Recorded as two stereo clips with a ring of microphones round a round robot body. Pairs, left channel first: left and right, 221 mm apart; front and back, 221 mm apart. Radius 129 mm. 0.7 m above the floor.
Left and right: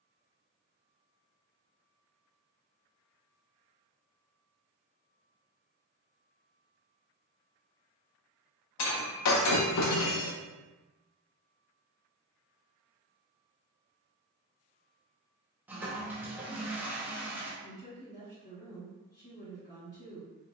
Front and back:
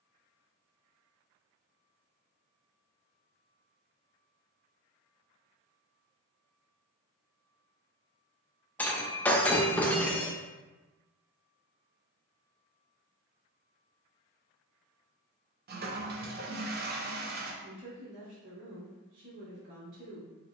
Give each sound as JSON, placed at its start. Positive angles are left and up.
{"t": 8.8, "sound": "breaking glass", "azimuth_deg": 85, "distance_m": 0.6}
{"t": 15.7, "sound": "a toilet flushing", "azimuth_deg": -170, "distance_m": 0.7}
{"t": 17.6, "sound": "a woman speaking", "azimuth_deg": 135, "distance_m": 1.9}